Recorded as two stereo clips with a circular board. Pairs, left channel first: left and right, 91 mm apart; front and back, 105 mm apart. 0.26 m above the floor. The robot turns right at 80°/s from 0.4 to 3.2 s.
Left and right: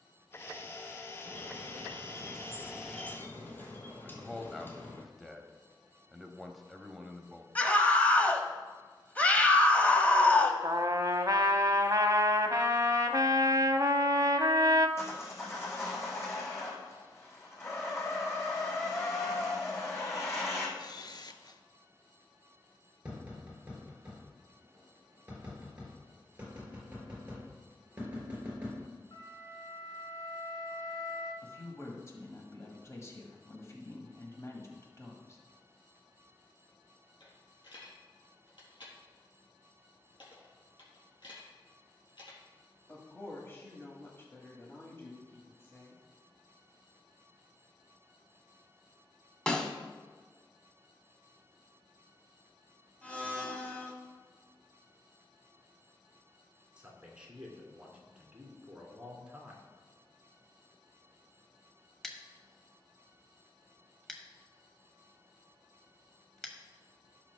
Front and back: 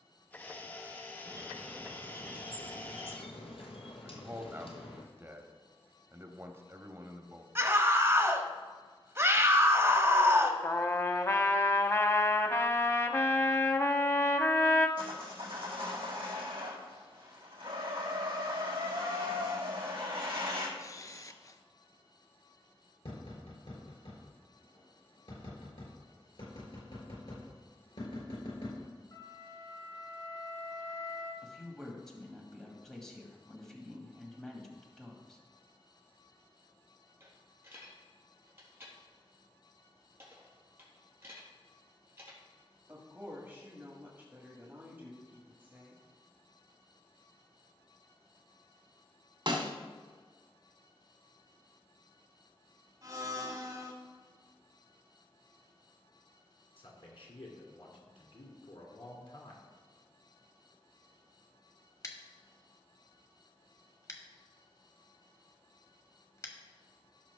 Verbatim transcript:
I called out that he was dead, and at once everyone in the boat A few words may not be out of place here on the feeding and management of dogs. Of course, you know much better than I do, he would say. Something she had been wanting to do for a long time.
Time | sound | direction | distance
1.3 | a squeak | 130° right | 1.4 m
4.0 | a man speaking | straight behind | 0.9 m
7.5 | a scream | 145° left | 1.1 m
10.6 | a trumpet | 55° right | 0.6 m
15.0 | sawing | 150° left | 4 m
20.8 | a camera shutter | 55° left | 0.6 m
23.1 | tapping | 15° right | 4.5 m
29.1 | a flute | 55° left | 2.5 m
31.4 | a man speaking | 85° left | 1.8 m
37.2 | a dropped coin | 115° left | 3.5 m
42.9 | a woman speaking | 125° left | 1.6 m
49.5 | a snare drum | 170° left | 1.2 m
53.0 | a blender | 150° left | 1.8 m
56.8 | a man speaking | 15° right | 2.5 m
62.0 | scissors | 10° left | 1.2 m